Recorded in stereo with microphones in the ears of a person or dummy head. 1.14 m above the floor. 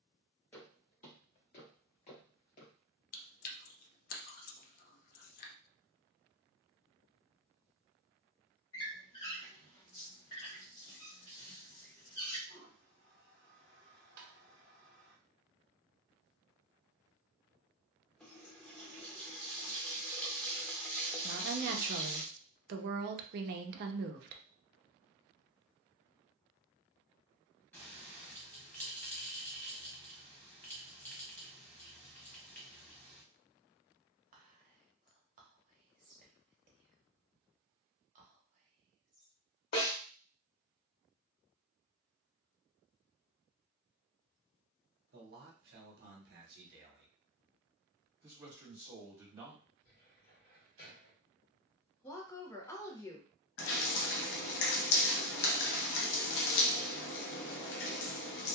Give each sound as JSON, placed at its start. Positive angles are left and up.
{"t": 0.5, "sound": "footsteps", "side_deg": 15, "distance_m": 1.2}
{"t": 3.1, "sound": "chewing", "side_deg": 55, "distance_m": 0.7}
{"t": 8.7, "sound": "a squeak", "side_deg": 25, "distance_m": 1.1}
{"t": 12.5, "sound": "a toilet flushing", "side_deg": 10, "distance_m": 1.5}
{"t": 14.2, "sound": "tapping", "side_deg": -60, "distance_m": 0.7}
{"t": 18.2, "sound": "a running tap", "side_deg": 10, "distance_m": 0.6}
{"t": 21.2, "sound": "a woman speaking", "side_deg": -60, "distance_m": 0.6}
{"t": 27.7, "sound": "a bell", "side_deg": 10, "distance_m": 0.9}
{"t": 34.3, "sound": "whispering", "side_deg": -40, "distance_m": 0.9}
{"t": 39.7, "sound": "a snare drum", "side_deg": 55, "distance_m": 1.2}
{"t": 45.1, "sound": "a man speaking", "side_deg": -50, "distance_m": 1.0}
{"t": 48.2, "sound": "a man speaking", "side_deg": -20, "distance_m": 0.9}
{"t": 49.9, "sound": "a cupboard door", "side_deg": 25, "distance_m": 1.6}
{"t": 52.0, "sound": "a woman speaking", "side_deg": 15, "distance_m": 0.8}
{"t": 53.6, "sound": "dripping", "side_deg": 65, "distance_m": 0.7}